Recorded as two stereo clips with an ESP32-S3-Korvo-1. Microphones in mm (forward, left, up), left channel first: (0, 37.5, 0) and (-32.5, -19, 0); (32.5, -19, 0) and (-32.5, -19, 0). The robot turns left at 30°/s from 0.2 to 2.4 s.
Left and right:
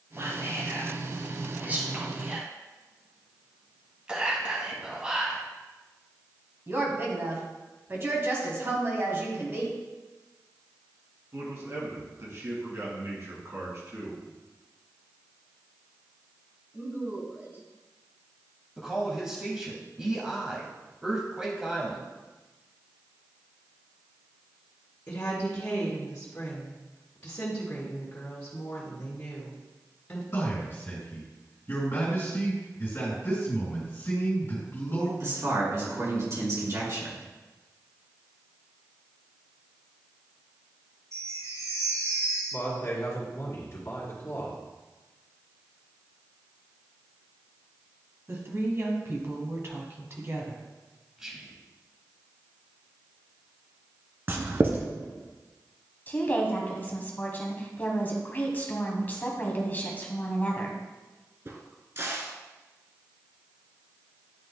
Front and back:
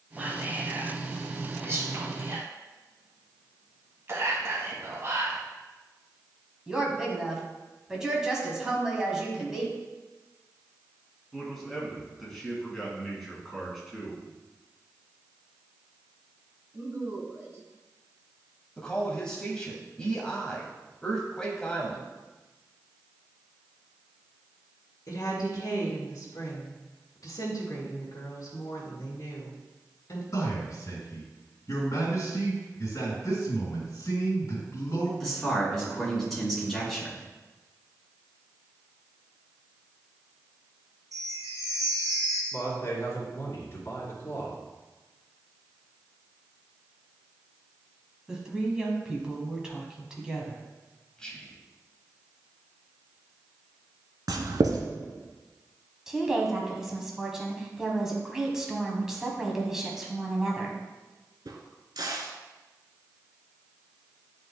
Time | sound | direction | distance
0.2 | whispering | 120° right | 1.7 m
6.7 | a woman speaking | 105° right | 1.6 m
11.3 | a man speaking | 85° right | 2.5 m
16.7 | a woman speaking | 165° right | 1.4 m
18.8 | a man speaking | 55° right | 1.0 m
25.1 | a woman speaking | 5° left | 2 m
30.3 | a man speaking | 15° left | 2.5 m
35.2 | a man speaking | 90° right | 3 m
41.1 | a chime | 155° right | 3 m
42.5 | a man speaking | 35° left | 1.9 m
48.3 | a woman speaking | 105° right | 1.4 m
51.2 | whispering | 50° right | 1.0 m
54.3 | writing | 175° right | 0.8 m
56.1 | a woman speaking | 100° left | 1.2 m
61.5 | a crack | 170° right | 0.8 m